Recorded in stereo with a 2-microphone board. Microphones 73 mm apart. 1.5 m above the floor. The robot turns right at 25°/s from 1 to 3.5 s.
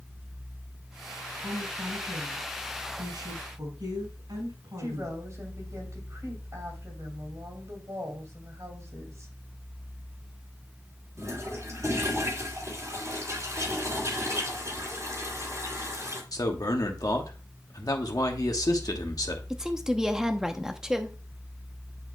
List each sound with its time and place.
1.4 s a woman speaking: 25° right (ahead or behind), 5 m; by 5.8 s 75° right (ahead or behind), 5 m
4.8 s a woman speaking: 45° right (ahead or behind), 2.5 m
11.2 s a toilet flushing: 45° right (ahead or behind), 3 m
16.3 s a man speaking: 55° left (ahead or behind), 1.4 m
19.5 s a woman speaking: 10° right (ahead or behind), 0.9 m